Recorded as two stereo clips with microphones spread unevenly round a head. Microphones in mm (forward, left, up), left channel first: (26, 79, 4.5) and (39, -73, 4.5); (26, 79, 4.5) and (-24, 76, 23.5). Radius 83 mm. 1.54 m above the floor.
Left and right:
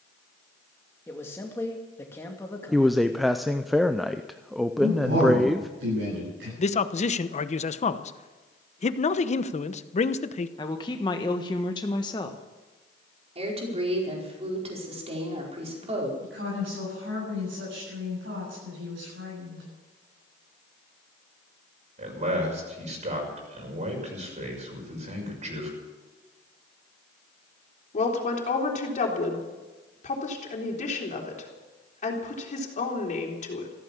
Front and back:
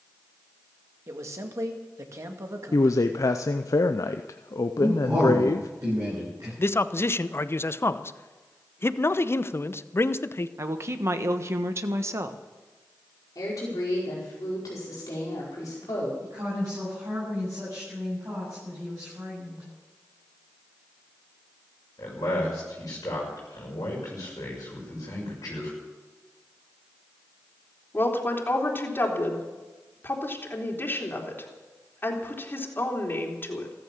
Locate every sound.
1.1 s a man speaking: 175° left, 2.0 m
2.7 s a man speaking: 5° left, 0.6 m
4.8 s a man speaking: 115° right, 10 m
6.6 s a man speaking: 50° left, 0.9 m
10.6 s a woman speaking: 165° left, 1.3 m
13.3 s a woman speaking: 35° right, 4.5 m
16.2 s a woman speaking: 120° right, 9 m
22.0 s a man speaking: 40° right, 6 m
27.9 s a woman speaking: 55° left, 3.5 m